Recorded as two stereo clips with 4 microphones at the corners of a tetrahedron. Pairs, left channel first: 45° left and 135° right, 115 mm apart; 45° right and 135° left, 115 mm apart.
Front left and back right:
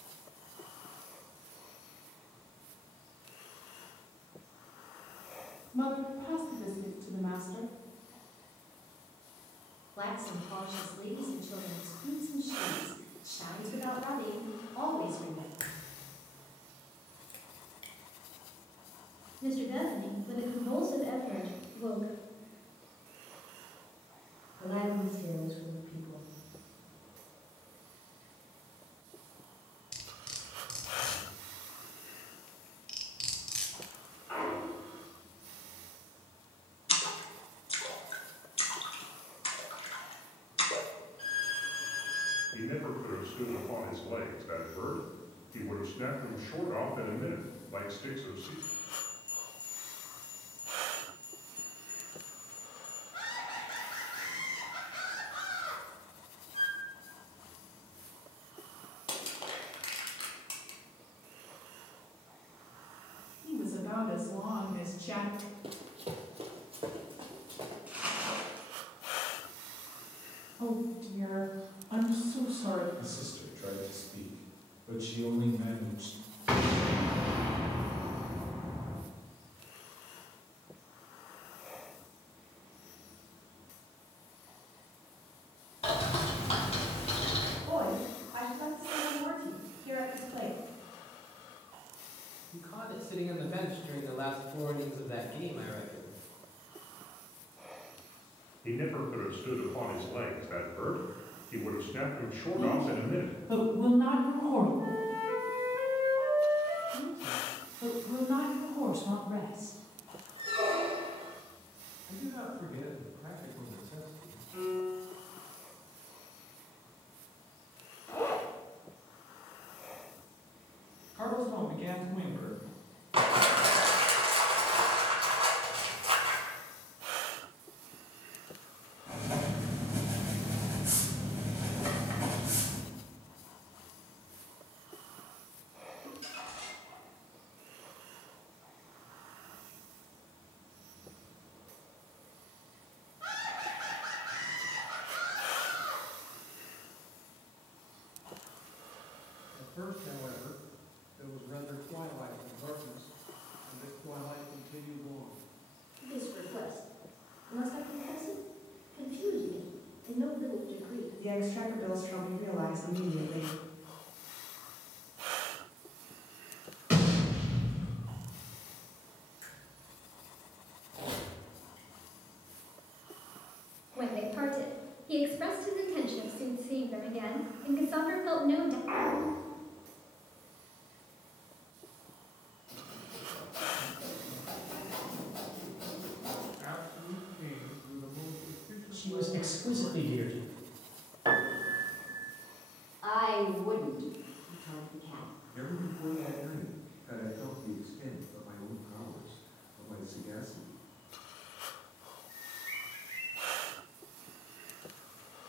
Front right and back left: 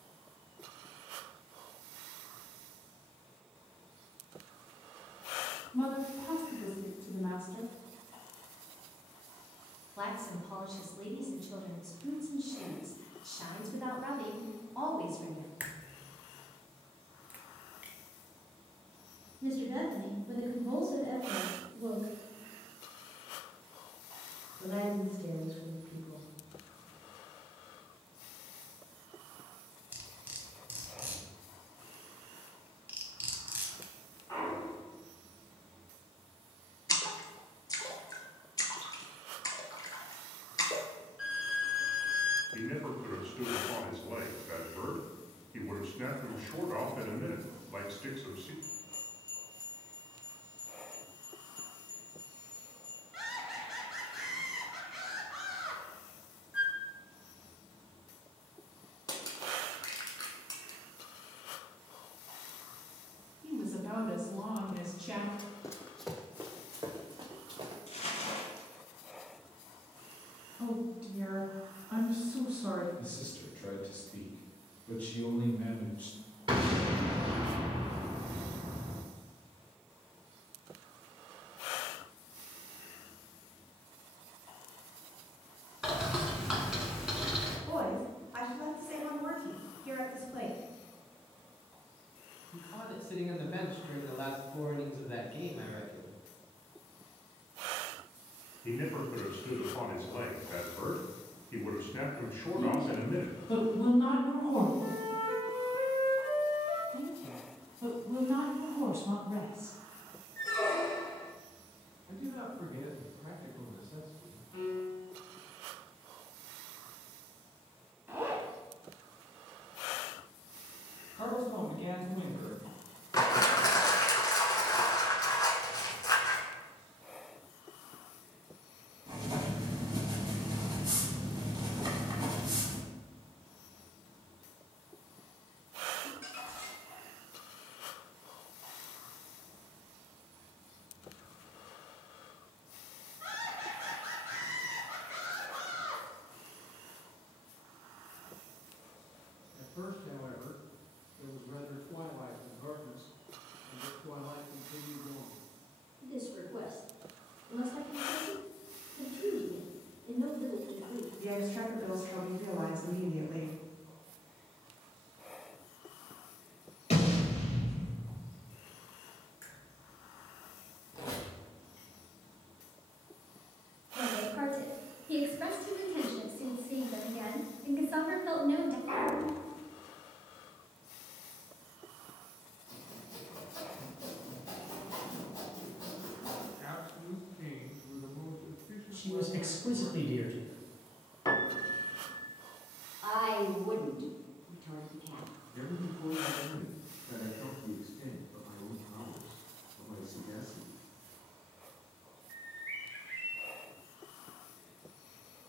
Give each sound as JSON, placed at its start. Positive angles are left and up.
{"t": 5.7, "sound": "a woman speaking", "azimuth_deg": 5, "distance_m": 1.7}
{"t": 10.0, "sound": "a woman speaking", "azimuth_deg": 40, "distance_m": 1.2}
{"t": 15.6, "sound": "a crack", "azimuth_deg": 65, "distance_m": 0.5}
{"t": 19.4, "sound": "a woman speaking", "azimuth_deg": 115, "distance_m": 1.2}
{"t": 24.6, "sound": "a woman speaking", "azimuth_deg": 30, "distance_m": 2.0}
{"t": 29.9, "sound": "cutlery clinking", "azimuth_deg": 115, "distance_m": 0.6}
{"t": 34.3, "sound": "a clunk", "azimuth_deg": -10, "distance_m": 1.8}
{"t": 36.9, "sound": "a splash", "azimuth_deg": 15, "distance_m": 0.7}
{"t": 41.2, "sound": "a violin", "azimuth_deg": -140, "distance_m": 0.7}
{"t": 42.5, "sound": "a man speaking", "azimuth_deg": 50, "distance_m": 1.0}
{"t": 48.6, "sound": "a bell", "azimuth_deg": 90, "distance_m": 0.7}
{"t": 53.1, "sound": "laughter", "azimuth_deg": 50, "distance_m": 1.2}
{"t": 56.5, "sound": "a flute", "azimuth_deg": -145, "distance_m": 0.7}
{"t": 59.1, "sound": "crushing", "azimuth_deg": 5, "distance_m": 0.8}
{"t": 63.4, "sound": "a woman speaking", "azimuth_deg": 55, "distance_m": 1.3}
{"t": 65.4, "sound": "running footsteps", "azimuth_deg": -90, "distance_m": 0.6}
{"t": 67.9, "sound": "crumpling", "azimuth_deg": -55, "distance_m": 0.7}
{"t": 70.6, "sound": "a woman speaking", "azimuth_deg": -145, "distance_m": 2.0}
{"t": 73.0, "sound": "a man speaking", "azimuth_deg": -110, "distance_m": 1.5}
{"t": 76.5, "sound": "an explosion", "azimuth_deg": 150, "distance_m": 1.9}
{"t": 85.8, "sound": "a bird", "azimuth_deg": 50, "distance_m": 1.1}
{"t": 87.7, "sound": "a woman speaking", "azimuth_deg": -155, "distance_m": 1.8}
{"t": 92.5, "sound": "a man speaking", "azimuth_deg": 5, "distance_m": 1.1}
{"t": 98.6, "sound": "a man speaking", "azimuth_deg": -5, "distance_m": 1.0}
{"t": 102.6, "sound": "a woman speaking", "azimuth_deg": -15, "distance_m": 1.8}
{"t": 104.8, "sound": "a flute", "azimuth_deg": -75, "distance_m": 1.0}
{"t": 106.9, "sound": "a woman speaking", "azimuth_deg": 180, "distance_m": 1.3}
{"t": 110.4, "sound": "a squeak", "azimuth_deg": -115, "distance_m": 0.5}
{"t": 112.1, "sound": "a man speaking", "azimuth_deg": 165, "distance_m": 1.5}
{"t": 114.5, "sound": "a piano", "azimuth_deg": -70, "distance_m": 1.6}
{"t": 118.1, "sound": "a zipper", "azimuth_deg": 90, "distance_m": 0.5}
{"t": 121.1, "sound": "a man speaking", "azimuth_deg": -25, "distance_m": 1.8}
{"t": 123.1, "sound": "crushing", "azimuth_deg": -100, "distance_m": 0.6}
{"t": 129.1, "sound": "writing", "azimuth_deg": 165, "distance_m": 1.2}
{"t": 136.0, "sound": "crumpling", "azimuth_deg": -155, "distance_m": 1.6}
{"t": 141.2, "sound": "whispering", "azimuth_deg": -140, "distance_m": 1.1}
{"t": 143.2, "sound": "laughter", "azimuth_deg": -170, "distance_m": 1.7}
{"t": 149.5, "sound": "a man speaking", "azimuth_deg": -5, "distance_m": 1.3}
{"t": 156.0, "sound": "a woman speaking", "azimuth_deg": 155, "distance_m": 1.7}
{"t": 161.2, "sound": "a woman speaking", "azimuth_deg": 70, "distance_m": 1.2}
{"t": 166.9, "sound": "an explosion", "azimuth_deg": -60, "distance_m": 1.5}
{"t": 169.4, "sound": "a crack", "azimuth_deg": 10, "distance_m": 1.8}
{"t": 170.9, "sound": "a squeak", "azimuth_deg": -95, "distance_m": 0.9}
{"t": 173.9, "sound": "a woman speaking", "azimuth_deg": 165, "distance_m": 0.9}
{"t": 178.9, "sound": "a clunk", "azimuth_deg": 155, "distance_m": 1.3}
{"t": 182.7, "sound": "sawing", "azimuth_deg": -35, "distance_m": 1.5}
{"t": 186.6, "sound": "a man speaking", "azimuth_deg": -155, "distance_m": 1.3}
{"t": 188.9, "sound": "a man speaking", "azimuth_deg": -170, "distance_m": 1.3}
{"t": 191.2, "sound": "a piano", "azimuth_deg": -90, "distance_m": 0.6}
{"t": 193.0, "sound": "a woman speaking", "azimuth_deg": 105, "distance_m": 1.3}
{"t": 195.5, "sound": "a man speaking", "azimuth_deg": -15, "distance_m": 1.4}
{"t": 202.3, "sound": "a bird", "azimuth_deg": -115, "distance_m": 1.7}